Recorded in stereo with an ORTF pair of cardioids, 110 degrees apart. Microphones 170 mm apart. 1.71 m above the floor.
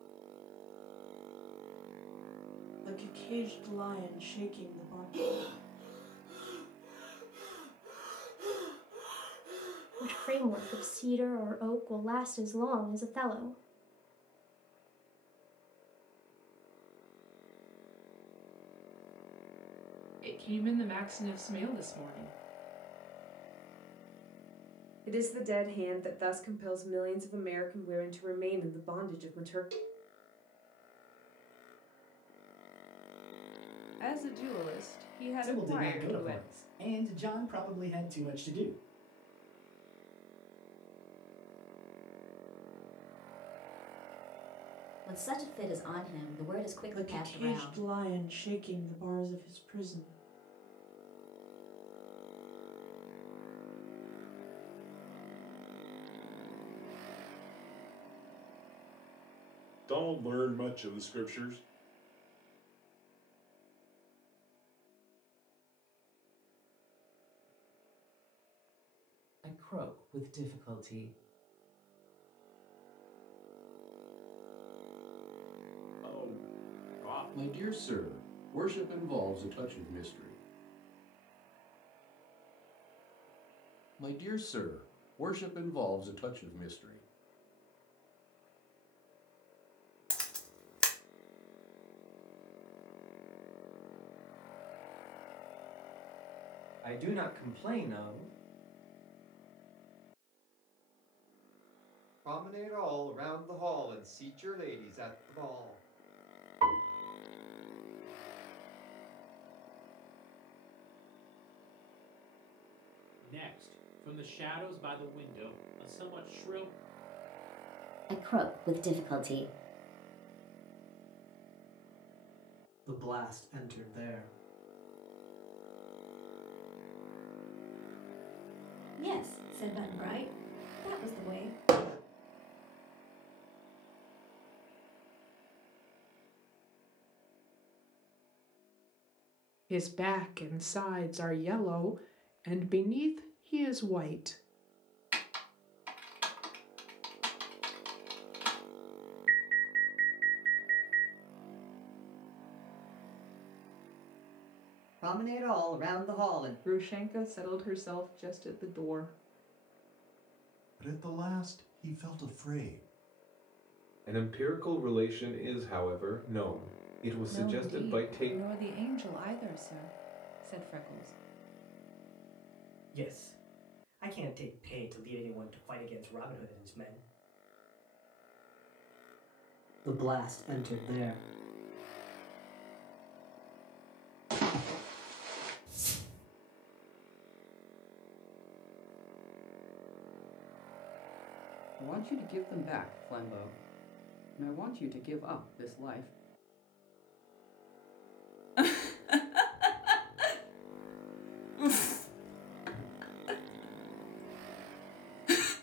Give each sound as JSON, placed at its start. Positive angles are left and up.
{"t": 2.8, "sound": "a woman speaking", "azimuth_deg": -65, "distance_m": 1.4}
{"t": 5.1, "sound": "breathing", "azimuth_deg": -60, "distance_m": 0.7}
{"t": 10.0, "sound": "a woman speaking", "azimuth_deg": -5, "distance_m": 0.7}
{"t": 20.2, "sound": "a woman speaking", "azimuth_deg": -60, "distance_m": 1.4}
{"t": 25.1, "sound": "a woman speaking", "azimuth_deg": -55, "distance_m": 0.9}
{"t": 29.7, "sound": "a cowbell", "azimuth_deg": -70, "distance_m": 0.7}
{"t": 34.0, "sound": "a woman speaking", "azimuth_deg": 60, "distance_m": 0.5}
{"t": 35.4, "sound": "a man speaking", "azimuth_deg": -45, "distance_m": 1.2}
{"t": 45.1, "sound": "a woman speaking", "azimuth_deg": 5, "distance_m": 1.2}
{"t": 46.9, "sound": "a woman speaking", "azimuth_deg": -65, "distance_m": 1.0}
{"t": 59.9, "sound": "a man speaking", "azimuth_deg": -15, "distance_m": 0.9}
{"t": 69.4, "sound": "a woman speaking", "azimuth_deg": -20, "distance_m": 1.1}
{"t": 76.0, "sound": "a man speaking", "azimuth_deg": 25, "distance_m": 0.7}
{"t": 77.3, "sound": "a man speaking", "azimuth_deg": -65, "distance_m": 1.4}
{"t": 84.0, "sound": "a man speaking", "azimuth_deg": 25, "distance_m": 0.6}
{"t": 90.1, "sound": "a camera shutter", "azimuth_deg": 5, "distance_m": 0.6}
{"t": 96.8, "sound": "a man speaking", "azimuth_deg": -50, "distance_m": 1.2}
{"t": 102.2, "sound": "a woman speaking", "azimuth_deg": -40, "distance_m": 1.1}
{"t": 106.6, "sound": "a piano", "azimuth_deg": -70, "distance_m": 1.6}
{"t": 113.2, "sound": "a man speaking", "azimuth_deg": -60, "distance_m": 0.9}
{"t": 118.1, "sound": "a woman speaking", "azimuth_deg": -30, "distance_m": 0.6}
{"t": 122.9, "sound": "a man speaking", "azimuth_deg": -70, "distance_m": 1.5}
{"t": 129.0, "sound": "a woman speaking", "azimuth_deg": -40, "distance_m": 1.1}
{"t": 131.7, "sound": "hammering", "azimuth_deg": -60, "distance_m": 0.8}
{"t": 139.7, "sound": "a woman speaking", "azimuth_deg": 0, "distance_m": 0.5}
{"t": 145.1, "sound": "typing on a keyboard", "azimuth_deg": -10, "distance_m": 0.6}
{"t": 149.3, "sound": "an alarm", "azimuth_deg": -60, "distance_m": 0.6}
{"t": 155.0, "sound": "a woman speaking", "azimuth_deg": -50, "distance_m": 0.6}
{"t": 156.7, "sound": "a woman speaking", "azimuth_deg": -5, "distance_m": 0.5}
{"t": 160.8, "sound": "a man speaking", "azimuth_deg": -25, "distance_m": 1.1}
{"t": 164.1, "sound": "a man speaking", "azimuth_deg": -15, "distance_m": 0.9}
{"t": 167.3, "sound": "a woman speaking", "azimuth_deg": -55, "distance_m": 0.6}
{"t": 172.9, "sound": "a man speaking", "azimuth_deg": -60, "distance_m": 1.2}
{"t": 179.8, "sound": "a man speaking", "azimuth_deg": -25, "distance_m": 0.7}
{"t": 184.3, "sound": "a splash", "azimuth_deg": -55, "distance_m": 0.6}
{"t": 185.7, "sound": "a whoosh", "azimuth_deg": -30, "distance_m": 1.1}
{"t": 191.8, "sound": "a man speaking", "azimuth_deg": 65, "distance_m": 0.5}
{"t": 198.6, "sound": "a giggle", "azimuth_deg": 60, "distance_m": 0.5}